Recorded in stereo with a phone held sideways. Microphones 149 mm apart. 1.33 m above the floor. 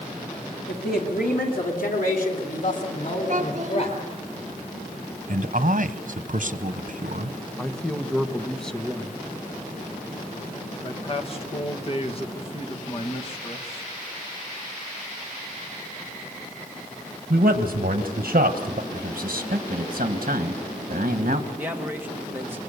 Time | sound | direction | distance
0.7 | a man speaking | 85° left | 2.5 m
3.3 | a child speaking | 55° right (ahead or behind) | 1.7 m
5.3 | a man speaking | 65° right (ahead or behind) | 0.9 m
7.6 | a man speaking | 5° left (ahead or behind) | 1.2 m
10.8 | a man speaking | 40° left (ahead or behind) | 1.8 m
17.3 | a man speaking | 80° right | 1.2 m
18.9 | a man speaking | 65° right (ahead or behind) | 1.9 m
21.6 | a man speaking | 15° right (ahead or behind) | 1.9 m